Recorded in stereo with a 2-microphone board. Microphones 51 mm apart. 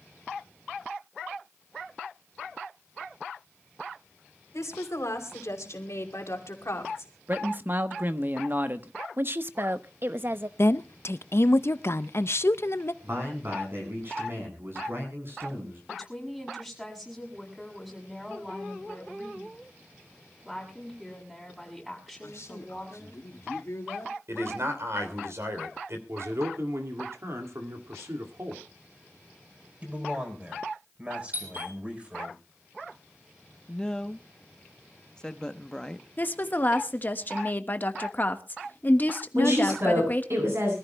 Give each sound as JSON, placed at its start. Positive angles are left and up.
{"t": 4.5, "sound": "a woman speaking", "side_deg": 80, "distance_m": 3.0}
{"t": 7.3, "sound": "a man speaking", "side_deg": -40, "distance_m": 1.0}
{"t": 9.2, "sound": "a woman speaking", "side_deg": -50, "distance_m": 0.7}
{"t": 10.6, "sound": "a woman speaking", "side_deg": 55, "distance_m": 0.6}
{"t": 13.0, "sound": "a man speaking", "side_deg": -50, "distance_m": 9.0}
{"t": 15.9, "sound": "a woman speaking", "side_deg": 0, "distance_m": 7.0}
{"t": 22.2, "sound": "a man speaking", "side_deg": 70, "distance_m": 2.0}
{"t": 24.3, "sound": "a man speaking", "side_deg": -65, "distance_m": 3.0}
{"t": 26.1, "sound": "a man speaking", "side_deg": -65, "distance_m": 2.0}
{"t": 29.8, "sound": "a man speaking", "side_deg": -25, "distance_m": 4.0}
{"t": 31.3, "sound": "a doorbell", "side_deg": -45, "distance_m": 7.0}
{"t": 33.7, "sound": "a woman speaking", "side_deg": 15, "distance_m": 0.9}
{"t": 36.2, "sound": "a woman speaking", "side_deg": 35, "distance_m": 1.3}
{"t": 39.4, "sound": "a woman speaking", "side_deg": -60, "distance_m": 9.0}